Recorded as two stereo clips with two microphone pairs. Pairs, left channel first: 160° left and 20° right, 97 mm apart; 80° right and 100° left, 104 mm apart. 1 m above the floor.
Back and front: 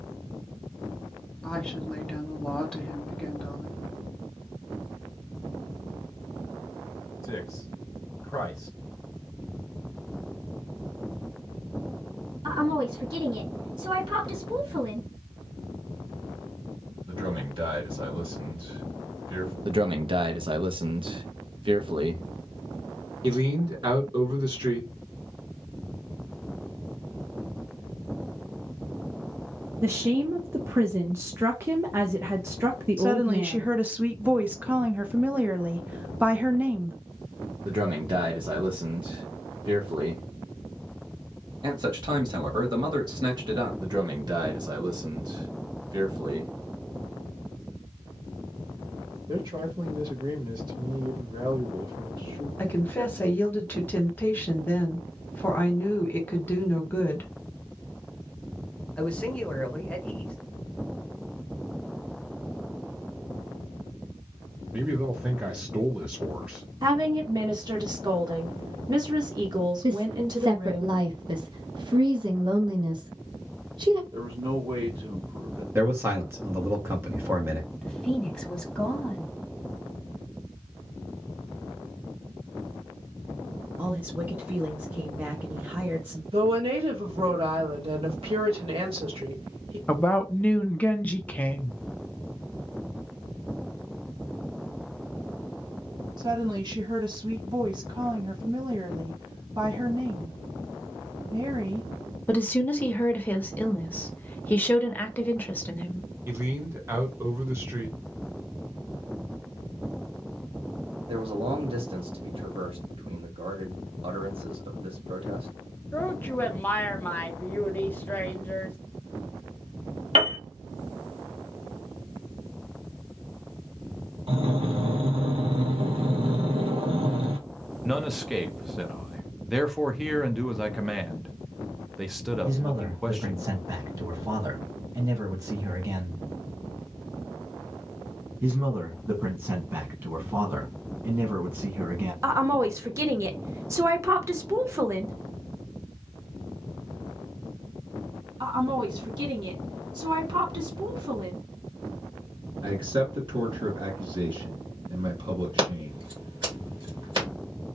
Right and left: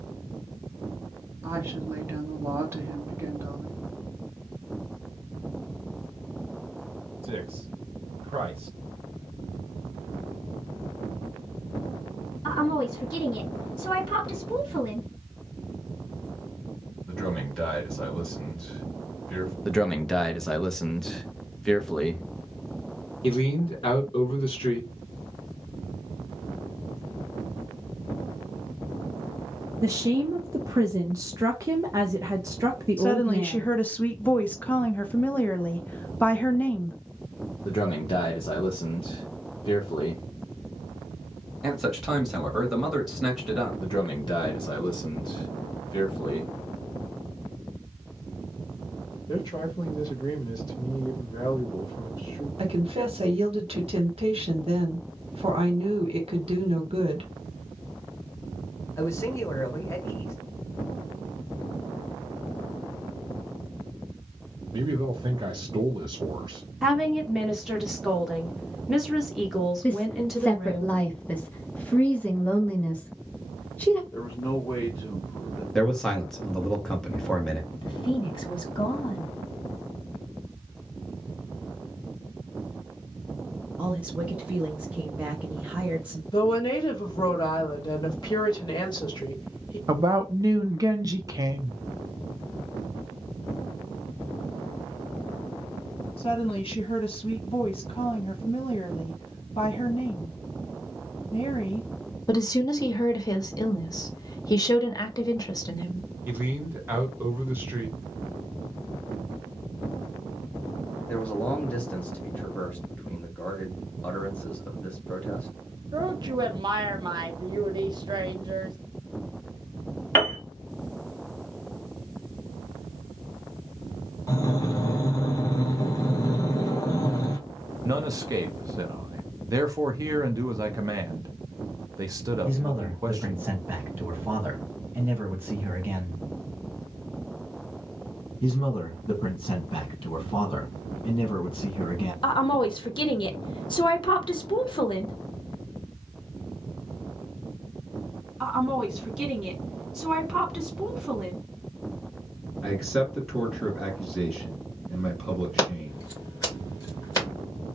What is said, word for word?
I should lay down the law to him, began Dolly. Six. Christ. I'm always forgetting it, so I popped a spoonful in. The drumming died as I listened, fearfully. The drumming died as I listened, fearfully. He leaned out over the street. The shame of the prison struck him as it had struck the old man. Suddenly she heard a sweet voice calling her familiarly by her name. The drumming died as I listened, fearfully. At such times, however, the mother snatched it up. The drumming died as I listened, fearfully. Their trifling disagreement is to me invaluable for its truth. I confess I yielded to temptation then, for I knew it could do no good. I was singularly at ease. Maybe they'll think I stole his horse. Having administered a scolding, Mistress Eagles this went into the separate room. life, this freezing loneliness. She had... There was no way to improve it. There was silence on the little company for a minute. The phoenix was gone. All his wicked feelings came back, and he hired some... Though a native of Rhode Island and of Puritan ancestry, he... About noon, Genji came. Suddenly she heard a sweet voice calling her familiarly by her name. Mary. But as soon as he heard of his illness, he showed an active interest in him. He leaned out over the street. There was a long distance to be traversed between the guarded utterances of this protest. Don't you admire my beauty, strangers? None escape, said I. Therefore hear and do as I command. They stood up. His mother was been sent back to her father, and never would see her again. His mother, the prince sent back to her father, and never would see her again. I I'm always forgetting it, so I popped a spoonful in. I I'm always forgetting it, so I popped a spoonful in. I accept the torture of accusation and my public shame.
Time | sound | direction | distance
1.4 | a woman speaking | 90° left | 0.8 m
7.2 | a man speaking | 105° left | 1.1 m
12.4 | a woman speaking | 40° right | 1.8 m
17.1 | a man speaking | 5° left | 1.6 m
19.6 | a man speaking | 5° left | 0.5 m
23.2 | a man speaking | 50° right | 1.5 m
29.8 | a woman speaking | 40° left | 0.5 m
33.0 | a woman speaking | 50° right | 0.5 m
37.6 | a man speaking | 50° right | 0.7 m
41.6 | a man speaking | 10° left | 1.4 m
43.8 | a man speaking | 55° right | 1.0 m
49.3 | a man speaking | 40° right | 1.4 m
52.6 | a woman speaking | 90° left | 1.0 m
59.0 | a man speaking | 130° right | 0.8 m
64.7 | a man speaking | 50° left | 0.6 m
66.8 | a woman speaking | 10° left | 1.0 m
69.8 | a woman speaking | 10° right | 0.7 m
74.1 | a man speaking | 15° right | 1.4 m
75.8 | a man speaking | straight ahead | 0.9 m
77.8 | a woman speaking | 120° right | 0.8 m
83.8 | a woman speaking | 30° left | 0.6 m
86.3 | a woman speaking | 35° right | 1.2 m
89.9 | a woman speaking | 95° left | 0.6 m
96.2 | a woman speaking | 60° right | 1.1 m
102.3 | a woman speaking | 130° right | 0.6 m
106.3 | a man speaking | 35° left | 1.0 m
111.1 | a man speaking | 5° right | 1.1 m
115.9 | a woman speaking | 100° left | 0.6 m
120.2 | a piano | 15° right | 1.0 m
124.3 | breathing | 25° right | 0.6 m
127.8 | a man speaking | 65° left | 0.5 m
132.4 | a man speaking | 30° left | 1.1 m
138.4 | a man speaking | 75° right | 1.1 m
142.2 | a woman speaking | 75° right | 0.7 m
148.4 | a woman speaking | 15° left | 1.5 m
152.6 | a man speaking | 5° left | 1.8 m
155.6 | scissors | 35° right | 1.7 m